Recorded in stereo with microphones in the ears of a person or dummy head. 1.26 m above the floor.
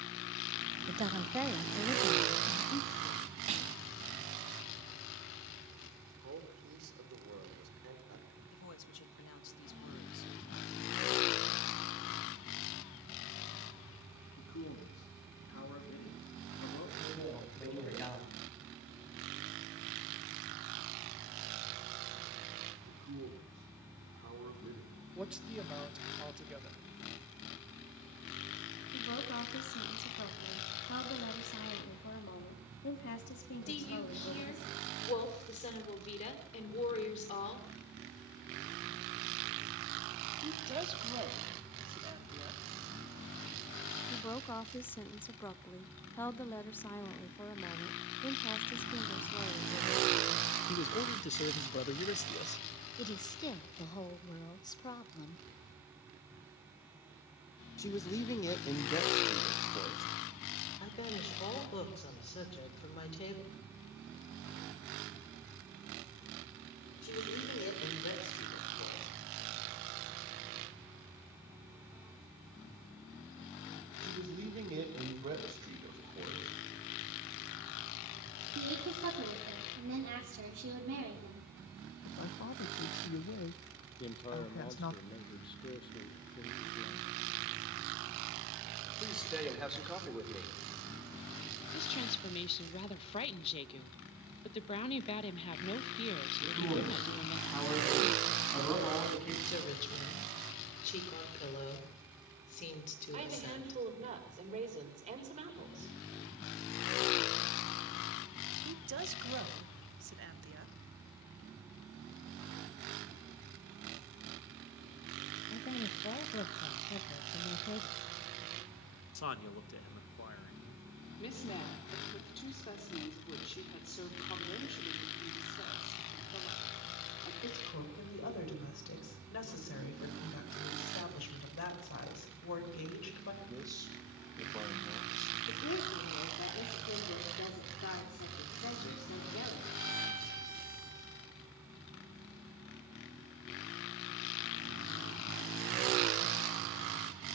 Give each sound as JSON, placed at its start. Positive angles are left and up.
{"t": 0.9, "sound": "a woman speaking", "side_deg": -40, "distance_m": 0.7}
{"t": 3.5, "sound": "a snare drum", "side_deg": -40, "distance_m": 2.0}
{"t": 6.2, "sound": "a man speaking", "side_deg": -75, "distance_m": 4.0}
{"t": 8.5, "sound": "a woman speaking", "side_deg": 75, "distance_m": 1.6}
{"t": 14.4, "sound": "a man speaking", "side_deg": 80, "distance_m": 3.0}
{"t": 17.0, "sound": "a man speaking", "side_deg": 5, "distance_m": 8.0}
{"t": 22.9, "sound": "a man speaking", "side_deg": -70, "distance_m": 3.0}
{"t": 25.1, "sound": "a man speaking", "side_deg": 0, "distance_m": 1.8}
{"t": 28.9, "sound": "a woman speaking", "side_deg": 65, "distance_m": 3.0}
{"t": 33.7, "sound": "a woman speaking", "side_deg": 40, "distance_m": 3.0}
{"t": 40.4, "sound": "a woman speaking", "side_deg": -30, "distance_m": 3.0}
{"t": 44.1, "sound": "a woman speaking", "side_deg": 10, "distance_m": 0.5}
{"t": 50.7, "sound": "a man speaking", "side_deg": 40, "distance_m": 0.6}
{"t": 53.0, "sound": "a woman speaking", "side_deg": 30, "distance_m": 0.8}
{"t": 57.8, "sound": "a man speaking", "side_deg": 20, "distance_m": 0.6}
{"t": 60.8, "sound": "a woman speaking", "side_deg": 40, "distance_m": 4.0}
{"t": 67.0, "sound": "a man speaking", "side_deg": 70, "distance_m": 5.0}
{"t": 74.0, "sound": "a man speaking", "side_deg": -35, "distance_m": 4.5}
{"t": 78.5, "sound": "a woman speaking", "side_deg": -60, "distance_m": 3.5}
{"t": 82.0, "sound": "a man speaking", "side_deg": 75, "distance_m": 0.6}
{"t": 84.0, "sound": "a man speaking", "side_deg": 35, "distance_m": 0.7}
{"t": 89.0, "sound": "a man speaking", "side_deg": 5, "distance_m": 4.0}
{"t": 91.7, "sound": "a woman speaking", "side_deg": 30, "distance_m": 1.0}
{"t": 96.4, "sound": "a man speaking", "side_deg": 0, "distance_m": 10.0}
{"t": 99.5, "sound": "a woman speaking", "side_deg": 40, "distance_m": 3.5}
{"t": 103.1, "sound": "a woman speaking", "side_deg": -30, "distance_m": 5.5}
{"t": 108.7, "sound": "a woman speaking", "side_deg": -70, "distance_m": 1.6}
{"t": 115.5, "sound": "a woman speaking", "side_deg": 45, "distance_m": 1.2}
{"t": 119.2, "sound": "a man speaking", "side_deg": 90, "distance_m": 1.2}
{"t": 121.2, "sound": "a woman speaking", "side_deg": 35, "distance_m": 4.0}
{"t": 127.4, "sound": "a woman speaking", "side_deg": 80, "distance_m": 5.5}
{"t": 133.4, "sound": "a man speaking", "side_deg": -15, "distance_m": 1.8}
{"t": 135.5, "sound": "a woman speaking", "side_deg": 80, "distance_m": 3.5}
{"t": 139.7, "sound": "a violin", "side_deg": -40, "distance_m": 4.0}